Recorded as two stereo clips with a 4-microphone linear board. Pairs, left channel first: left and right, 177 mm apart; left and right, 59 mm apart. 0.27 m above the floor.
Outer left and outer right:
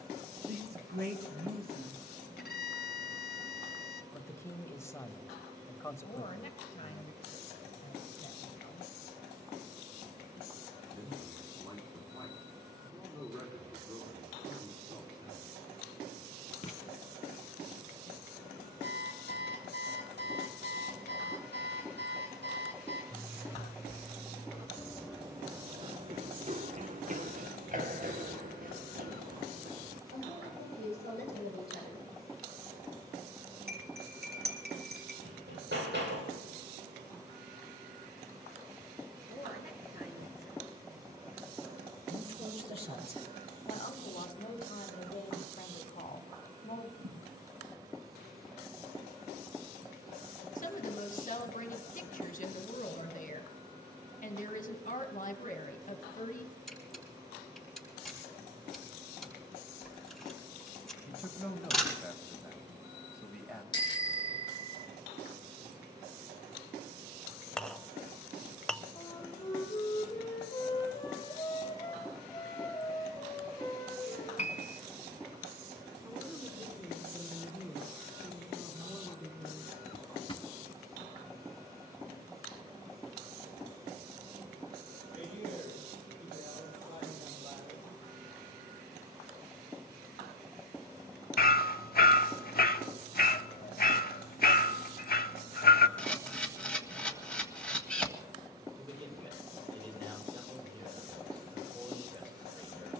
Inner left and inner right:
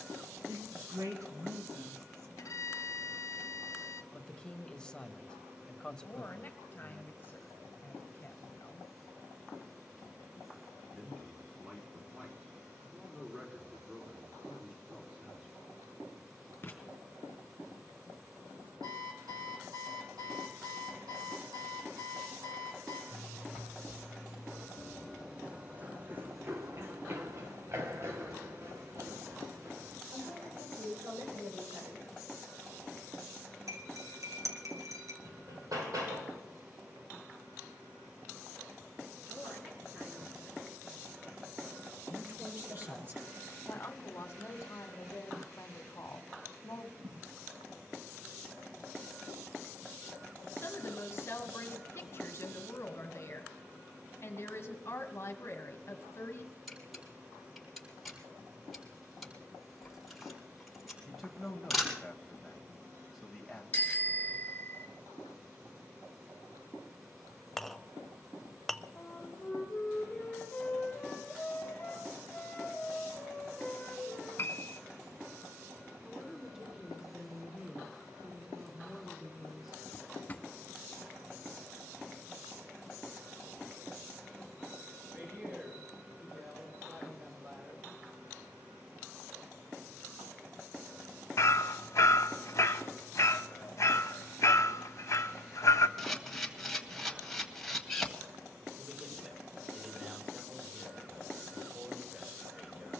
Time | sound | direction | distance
0.5 | a man speaking | 70° right (ahead or behind) | 3 m
2.4 | a violin | 65° left (ahead or behind) | 0.8 m
4.1 | a woman speaking | 15° left (ahead or behind) | 0.9 m
6.0 | a woman speaking | 35° left (ahead or behind) | 1.5 m
10.9 | a man speaking | 25° right (ahead or behind) | 4.5 m
16.6 | writing | 40° left (ahead or behind) | 2.5 m
18.8 | an alarm clock | 85° right | 4 m
23.1 | a zipper | 15° right (ahead or behind) | 1.4 m
24.8 | running footsteps | 15° left (ahead or behind) | 0.6 m
30.1 | a woman speaking | 65° right (ahead or behind) | 10 m
33.7 | cutlery clinking | 65° right (ahead or behind) | 2.5 m
35.2 | hammering | 80° right | 4 m
39.3 | a woman speaking | 20° right (ahead or behind) | 5 m
42.1 | a woman speaking | 35° right (ahead or behind) | 6 m
43.7 | a woman speaking | 40° left (ahead or behind) | 1.2 m
47.0 | a thud | 70° right (ahead or behind) | 7.5 m
50.5 | a woman speaking | 50° left (ahead or behind) | 1.7 m
56.7 | a camera shutter | centre (ahead or behind) | 6.5 m
61.1 | a man speaking | 5° right (ahead or behind) | 1.7 m
63.7 | a bicycle bell | 25° left (ahead or behind) | 2.5 m
67.6 | a clink | 5° left (ahead or behind) | 0.6 m
69.0 | a flute | 30° left (ahead or behind) | 6 m
74.4 | a piano | 45° left (ahead or behind) | 0.7 m
76.0 | a woman speaking | 10° right (ahead or behind) | 2.5 m
79.9 | a drawer | 30° left (ahead or behind) | 0.9 m
85.1 | a man speaking | 45° right (ahead or behind) | 10 m
91.4 | hammering | 60° left (ahead or behind) | 0.7 m
96.0 | a camera shutter | 5° left (ahead or behind) | 1.8 m
98.8 | a man speaking | 25° right (ahead or behind) | 8 m